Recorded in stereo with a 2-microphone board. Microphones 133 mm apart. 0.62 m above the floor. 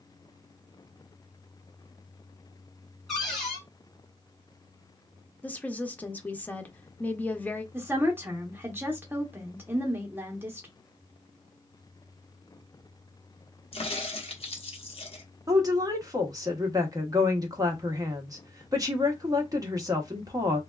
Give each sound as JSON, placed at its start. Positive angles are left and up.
{"t": 3.1, "sound": "a cupboard door", "side_deg": 0, "distance_m": 1.7}
{"t": 5.4, "sound": "a woman speaking", "side_deg": 10, "distance_m": 0.6}
{"t": 7.7, "sound": "a woman speaking", "side_deg": -15, "distance_m": 0.9}
{"t": 13.7, "sound": "a crack", "side_deg": 45, "distance_m": 0.8}
{"t": 15.5, "sound": "a woman speaking", "side_deg": -30, "distance_m": 0.8}